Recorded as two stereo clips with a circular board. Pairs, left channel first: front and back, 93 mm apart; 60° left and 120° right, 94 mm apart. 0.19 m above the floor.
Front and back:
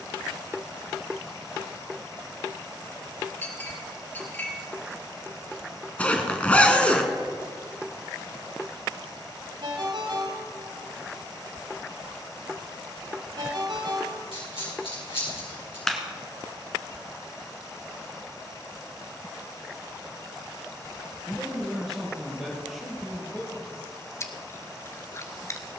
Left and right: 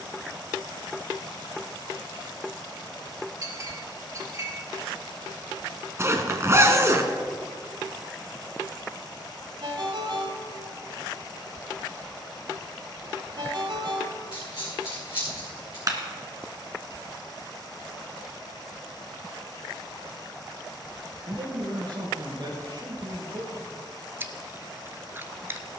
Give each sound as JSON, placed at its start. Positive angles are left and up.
{"t": 3.4, "sound": "a clink", "azimuth_deg": -65, "distance_m": 3.0}
{"t": 6.0, "sound": "a zipper", "azimuth_deg": -70, "distance_m": 1.4}
{"t": 9.6, "sound": "a ringtone", "azimuth_deg": -145, "distance_m": 2.5}
{"t": 14.3, "sound": "a dropped coin", "azimuth_deg": 25, "distance_m": 4.0}
{"t": 15.9, "sound": "a clap", "azimuth_deg": -80, "distance_m": 1.8}
{"t": 21.3, "sound": "a man speaking", "azimuth_deg": -90, "distance_m": 4.5}
{"t": 24.2, "sound": "chewing", "azimuth_deg": -55, "distance_m": 0.8}